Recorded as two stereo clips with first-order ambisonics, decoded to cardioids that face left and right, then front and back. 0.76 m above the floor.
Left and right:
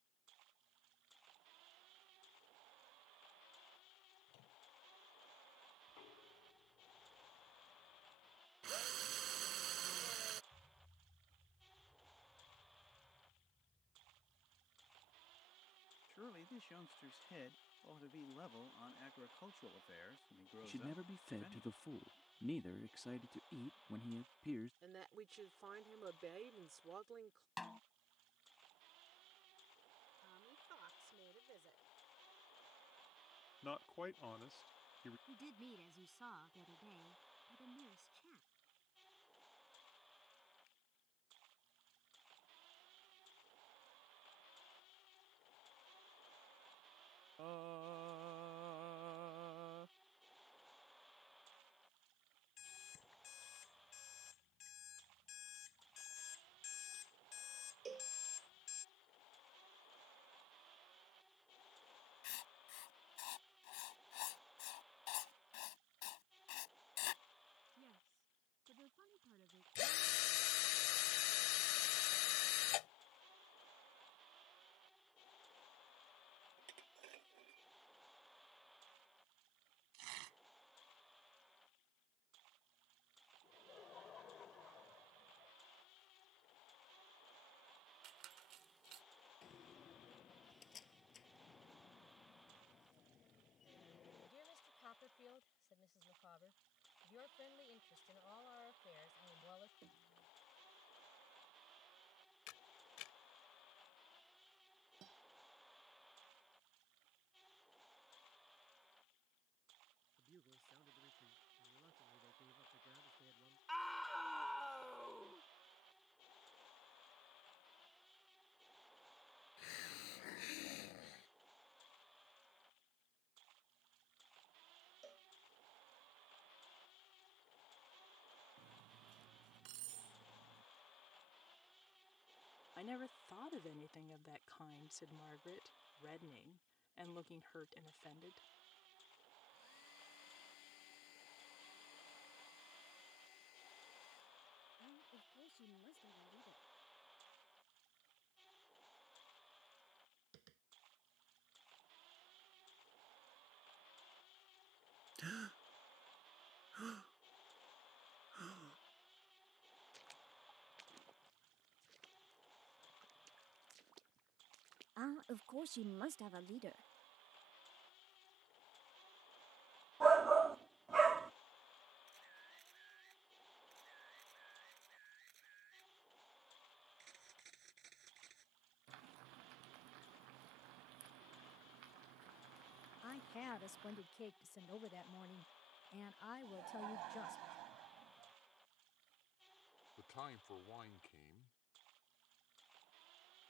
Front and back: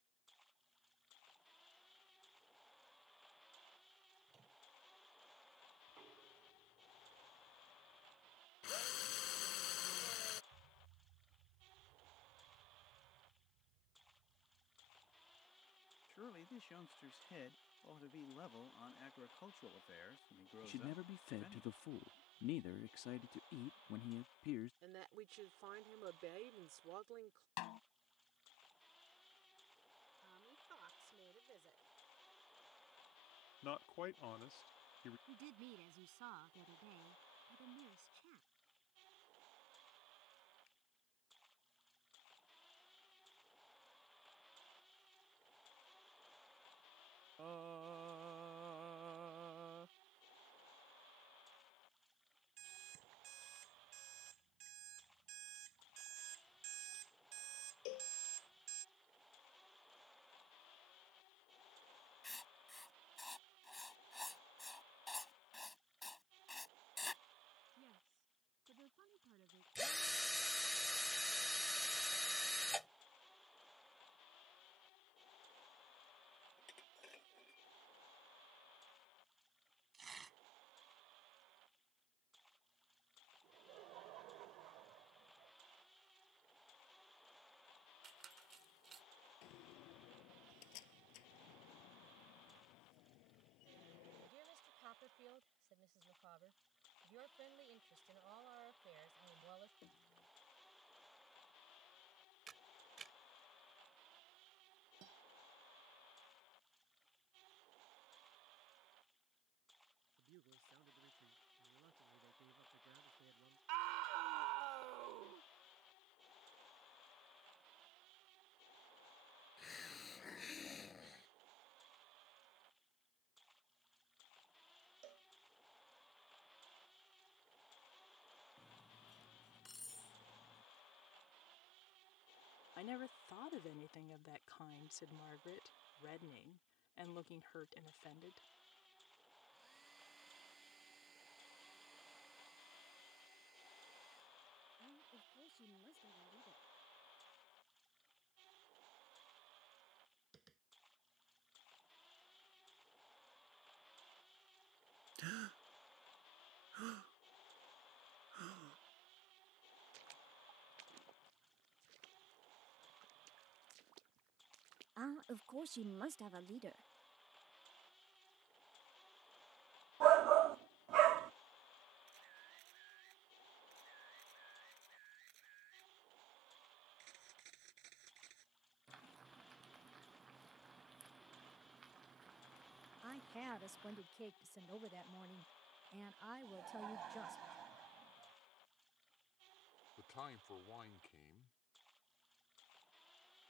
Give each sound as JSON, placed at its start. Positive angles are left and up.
{"t": 4.3, "sound": "a microwave", "azimuth_deg": 110}
{"t": 5.9, "sound": "knocking", "azimuth_deg": 115}
{"t": 8.6, "sound": "a drill", "azimuth_deg": -40}
{"t": 10.5, "sound": "an explosion", "azimuth_deg": 175}
{"t": 16.1, "sound": "a man speaking", "azimuth_deg": 30}
{"t": 20.6, "sound": "a man speaking", "azimuth_deg": 5}
{"t": 24.8, "sound": "a woman speaking", "azimuth_deg": -155}
{"t": 27.6, "sound": "a snare drum", "azimuth_deg": 10}
{"t": 30.2, "sound": "a woman speaking", "azimuth_deg": -125}
{"t": 33.6, "sound": "a man speaking", "azimuth_deg": 20}
{"t": 35.3, "sound": "a woman speaking", "azimuth_deg": -170}
{"t": 40.7, "sound": "a finger snap", "azimuth_deg": 40}
{"t": 47.4, "sound": "singing", "azimuth_deg": -120}
{"t": 52.6, "sound": "an alarm clock", "azimuth_deg": 140}
{"t": 57.9, "sound": "a cowbell", "azimuth_deg": -15}
{"t": 62.2, "sound": "writing", "azimuth_deg": 85}
{"t": 67.8, "sound": "a woman speaking", "azimuth_deg": -140}
{"t": 69.8, "sound": "a drill", "azimuth_deg": 90}
{"t": 76.6, "sound": "dishes clattering", "azimuth_deg": -75}
{"t": 79.9, "sound": "tearing paper", "azimuth_deg": -110}
{"t": 83.4, "sound": "laughter", "azimuth_deg": 150}
{"t": 88.0, "sound": "a squeak", "azimuth_deg": -125}
{"t": 89.4, "sound": "a door slam", "azimuth_deg": 25}
{"t": 94.2, "sound": "a woman speaking", "azimuth_deg": 150}
{"t": 99.8, "sound": "dripping", "azimuth_deg": -40}
{"t": 102.5, "sound": "a camera shutter", "azimuth_deg": 115}
{"t": 105.0, "sound": "a guitar", "azimuth_deg": -145}
{"t": 110.2, "sound": "a man speaking", "azimuth_deg": -160}
{"t": 113.7, "sound": "a scream", "azimuth_deg": 175}
{"t": 119.6, "sound": "a hiss", "azimuth_deg": 75}
{"t": 125.0, "sound": "a cowbell", "azimuth_deg": -165}
{"t": 128.6, "sound": "cutlery clinking", "azimuth_deg": -80}
{"t": 132.8, "sound": "a woman speaking", "azimuth_deg": 20}
{"t": 139.5, "sound": "a hair dryer", "azimuth_deg": 110}
{"t": 144.8, "sound": "a woman speaking", "azimuth_deg": 80}
{"t": 150.3, "sound": "tapping", "azimuth_deg": -110}
{"t": 155.2, "sound": "a gasp", "azimuth_deg": -165}
{"t": 159.9, "sound": "footsteps", "azimuth_deg": 180}
{"t": 165.0, "sound": "a woman speaking", "azimuth_deg": -125}
{"t": 170.0, "sound": "a shout", "azimuth_deg": -160}
{"t": 172.1, "sound": "a camera shutter", "azimuth_deg": -150}
{"t": 178.9, "sound": "frying", "azimuth_deg": -110}
{"t": 183.0, "sound": "a woman speaking", "azimuth_deg": 105}
{"t": 186.4, "sound": "laughter", "azimuth_deg": -125}
{"t": 190.0, "sound": "a man speaking", "azimuth_deg": 55}